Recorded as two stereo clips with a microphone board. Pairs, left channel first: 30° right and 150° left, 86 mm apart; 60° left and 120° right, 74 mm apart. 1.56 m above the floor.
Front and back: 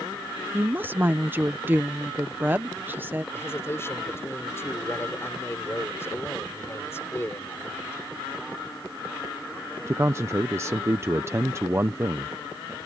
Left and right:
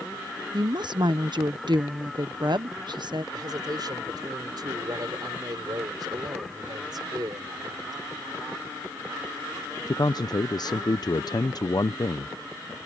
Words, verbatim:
"You must mind what you are doing, my good Grub," she said. The hesitation between the two rather unmade roads alone remains clear in my mind. To concentrate is simply to attend to one thing.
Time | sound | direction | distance
0.5 | a woman speaking | 140° right | ?
3.3 | a man speaking | 90° right | ?
9.9 | a man speaking | 90° left | ?